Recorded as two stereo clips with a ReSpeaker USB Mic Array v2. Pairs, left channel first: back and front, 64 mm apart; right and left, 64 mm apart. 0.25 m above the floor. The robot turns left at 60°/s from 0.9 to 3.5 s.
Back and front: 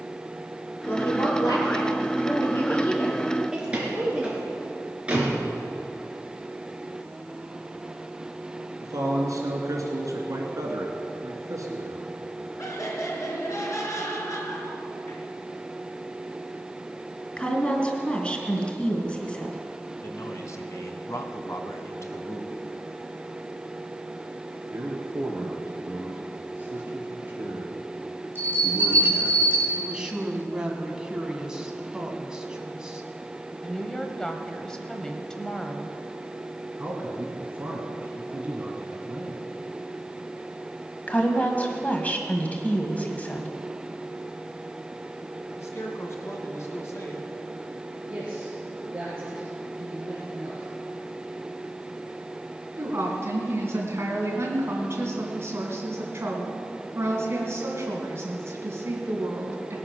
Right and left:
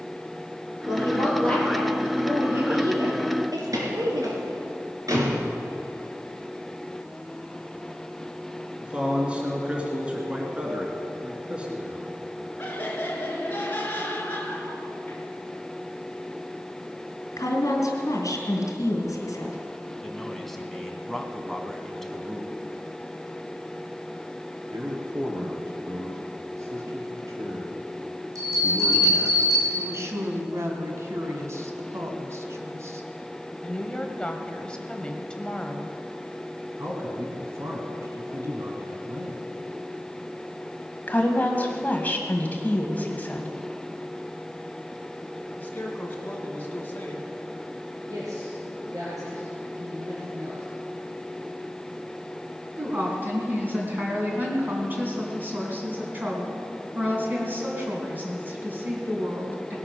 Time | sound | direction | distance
0.9 | a woman speaking | 125° right | 5 m
3.6 | a door slam | 70° left | 3 m
8.8 | a man speaking | 20° left | 2.5 m
12.6 | laughter | 150° right | 3 m
17.4 | a woman speaking | 110° right | 2.5 m
20.0 | a man speaking | 175° right | 1.7 m
24.7 | a man speaking | 60° left | 4 m
28.4 | a bell | 120° left | 4.5 m
29.8 | a woman speaking | 75° left | 1.8 m
33.6 | a woman speaking | 130° right | 1.3 m
36.8 | a man speaking | 60° left | 2.5 m
41.1 | a woman speaking | 135° right | 1.9 m
45.6 | a man speaking | 150° right | 2.5 m
48.1 | a woman speaking | 70° left | 4.5 m
52.8 | a woman speaking | 35° left | 3 m